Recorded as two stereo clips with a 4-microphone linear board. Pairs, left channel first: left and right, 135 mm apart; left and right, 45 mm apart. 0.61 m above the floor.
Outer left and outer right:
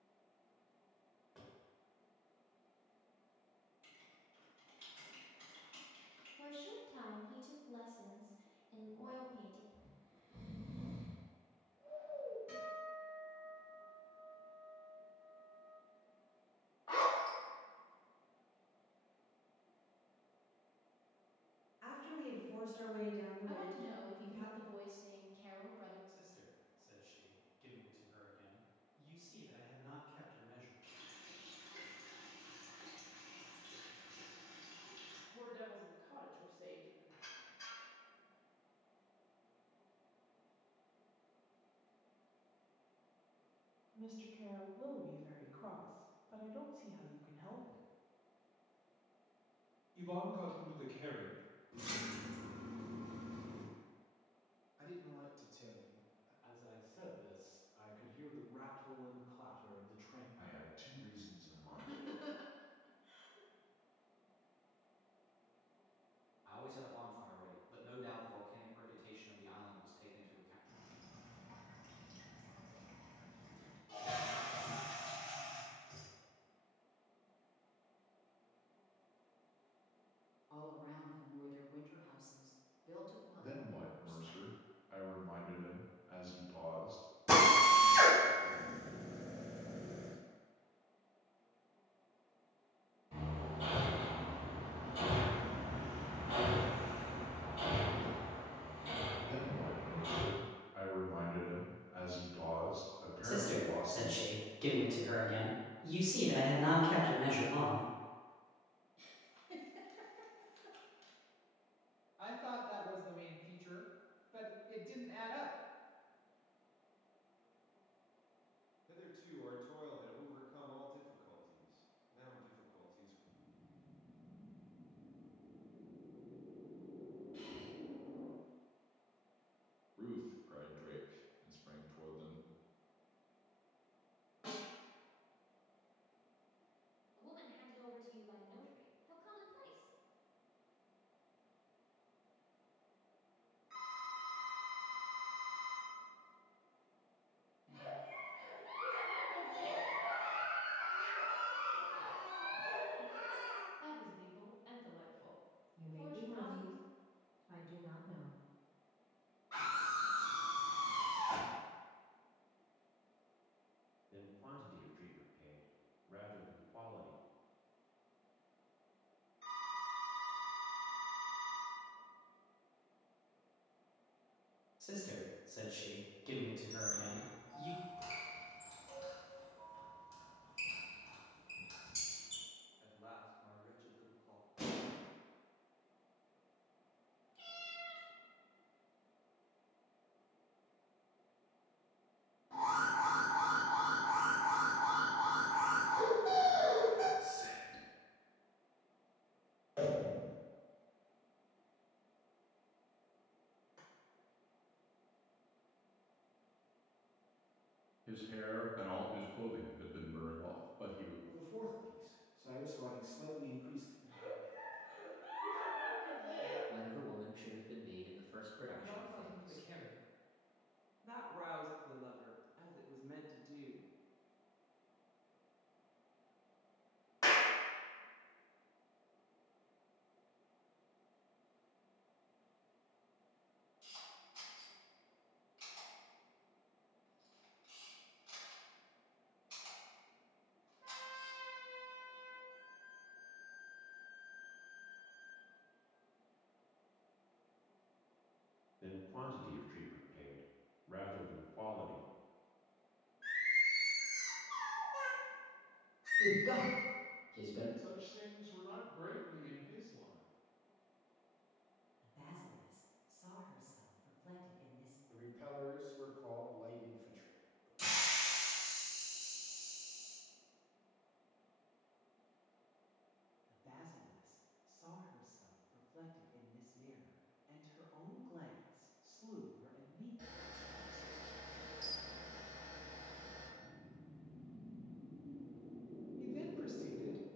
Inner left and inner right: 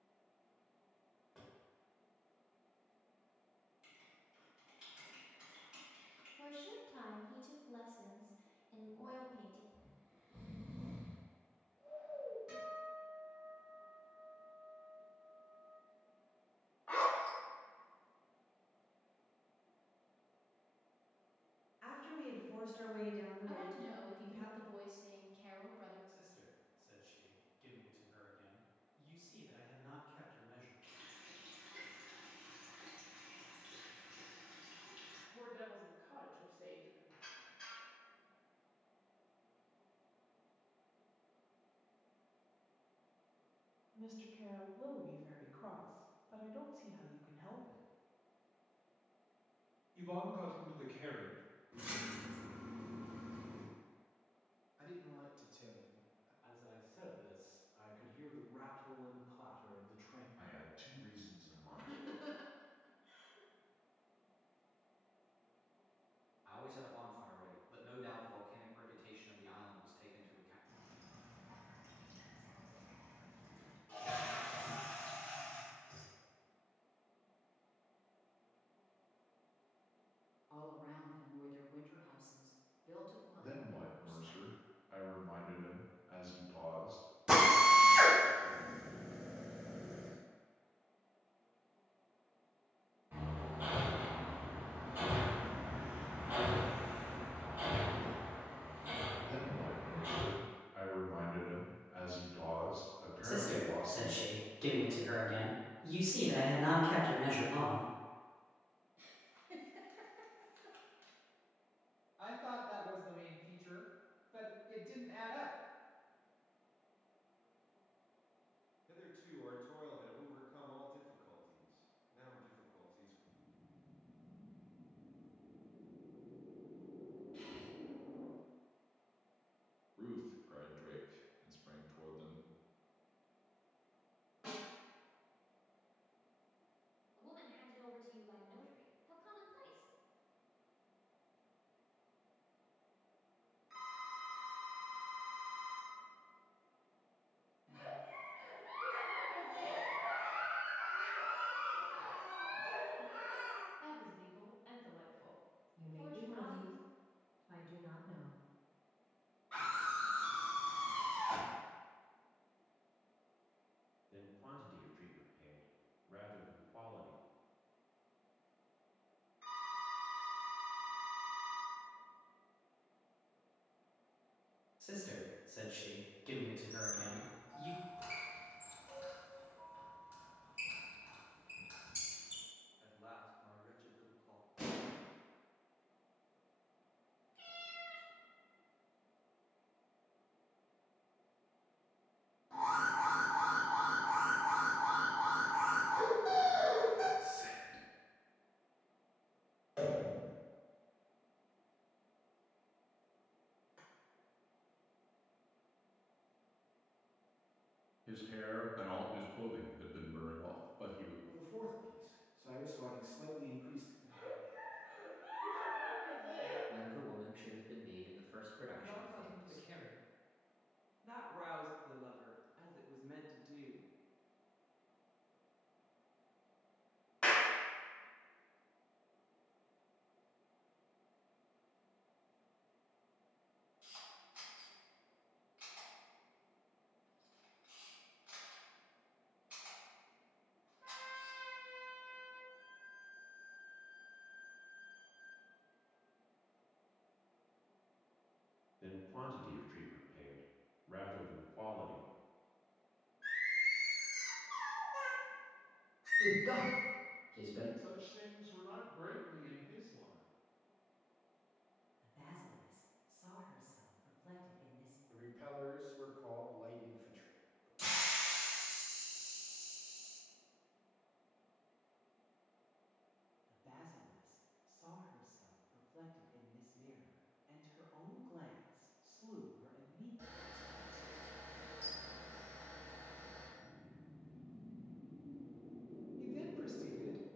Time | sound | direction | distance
1.4 | a drawer | centre (ahead or behind) | 0.6 m
3.8 | writing | 15° right (ahead or behind) | 1.8 m
6.4 | a woman speaking | 40° left (ahead or behind) | 0.9 m
9.7 | snoring | 20° right (ahead or behind) | 1.1 m
12.5 | a guitar | 15° right (ahead or behind) | 1.3 m
16.9 | a zipper | 35° left (ahead or behind) | 0.6 m
21.8 | a woman speaking | 20° left (ahead or behind) | 1.1 m
23.5 | a woman speaking | 20° right (ahead or behind) | 0.6 m
26.1 | a man speaking | 5° left (ahead or behind) | 1.5 m
30.8 | a running tap | 25° right (ahead or behind) | 0.7 m
35.3 | a woman speaking | 40° right (ahead or behind) | 0.8 m
37.1 | a squeak | 20° left (ahead or behind) | 0.5 m
43.9 | a woman speaking | 5° right (ahead or behind) | 0.8 m
50.0 | a man speaking | 40° right (ahead or behind) | 1.4 m
51.7 | a splash | 40° right (ahead or behind) | 1.0 m
54.8 | a man speaking | 25° right (ahead or behind) | 0.6 m
56.4 | a man speaking | 10° left (ahead or behind) | 1.1 m
60.4 | a man speaking | 30° right (ahead or behind) | 1.7 m
61.8 | laughter | 5° right (ahead or behind) | 0.6 m
66.5 | a man speaking | 35° right (ahead or behind) | 1.7 m
70.7 | dripping | 85° right | 0.6 m
73.9 | a toilet flushing | 35° left (ahead or behind) | 0.7 m
80.5 | a woman speaking | 30° left (ahead or behind) | 0.7 m
83.4 | a man speaking | centre (ahead or behind) | 0.7 m
87.3 | a drill | 20° right (ahead or behind) | 1.2 m
93.1 | hammering | 50° right (ahead or behind) | 1.2 m
99.2 | a man speaking | 20° left (ahead or behind) | 1.1 m
103.2 | a man speaking | 5° left (ahead or behind) | 1.1 m
109.0 | a giggle | 50° right (ahead or behind) | 0.5 m
112.2 | a woman speaking | 15° right (ahead or behind) | 1.2 m
118.9 | a man speaking | 30° left (ahead or behind) | 0.6 m
123.3 | a whoosh | 45° right (ahead or behind) | 0.7 m
127.3 | breathing | 10° left (ahead or behind) | 0.8 m
130.0 | a man speaking | 10° right (ahead or behind) | 0.6 m
134.4 | a snare drum | 5° right (ahead or behind) | 1.6 m
137.2 | a woman speaking | 25° left (ahead or behind) | 0.7 m
143.7 | a phone ringing | 5° right (ahead or behind) | 0.9 m
147.7 | a giggle | 40° right (ahead or behind) | 0.9 m
153.8 | a woman speaking | 30° left (ahead or behind) | 1.0 m
155.8 | a woman speaking | 25° right (ahead or behind) | 1.0 m
159.5 | a scream | 25° left (ahead or behind) | 1.3 m
164.1 | a man speaking | 15° right (ahead or behind) | 0.8 m
169.4 | a phone ringing | 45° right (ahead or behind) | 1.3 m
174.8 | a man speaking | 30° left (ahead or behind) | 0.8 m
176.7 | a squeak | 45° right (ahead or behind) | 1.2 m
182.8 | a man speaking | 15° left (ahead or behind) | 0.9 m
184.6 | an explosion | 5° right (ahead or behind) | 1.3 m
187.3 | a cat meowing | 45° left (ahead or behind) | 0.6 m
192.5 | an alarm | 15° left (ahead or behind) | 1.1 m
197.2 | whispering | 30° right (ahead or behind) | 0.6 m
199.8 | a pop | 15° right (ahead or behind) | 1.4 m
203.8 | chopping | 30° right (ahead or behind) | 1.0 m
208.1 | a man speaking | 10° right (ahead or behind) | 0.6 m
211.2 | a man speaking | 30° right (ahead or behind) | 1.3 m
214.0 | a giggle | 35° right (ahead or behind) | 1.6 m
216.7 | a man speaking | 35° right (ahead or behind) | 0.6 m
218.8 | a man speaking | 20° left (ahead or behind) | 0.6 m
221.0 | a woman speaking | 20° right (ahead or behind) | 0.5 m
227.2 | a clap | 25° left (ahead or behind) | 0.5 m
233.8 | a camera shutter | 35° right (ahead or behind) | 1.7 m
240.8 | a trumpet | 25° right (ahead or behind) | 0.9 m
242.5 | a violin | 75° right (ahead or behind) | 0.8 m
248.8 | a man speaking | 10° left (ahead or behind) | 0.7 m
253.2 | singing | centre (ahead or behind) | 0.5 m
256.2 | a man speaking | 20° left (ahead or behind) | 1.0 m
257.8 | a woman speaking | 15° left (ahead or behind) | 1.1 m
262.0 | a woman speaking | 25° left (ahead or behind) | 1.1 m
265.1 | a man speaking | 15° right (ahead or behind) | 1.3 m
267.8 | a hiss | centre (ahead or behind) | 1.0 m
273.5 | a woman speaking | 30° right (ahead or behind) | 1.1 m
280.2 | a camera shutter | 70° right (ahead or behind) | 0.8 m
283.6 | a whoosh | 65° right (ahead or behind) | 0.5 m
286.2 | a woman speaking | 10° left (ahead or behind) | 0.6 m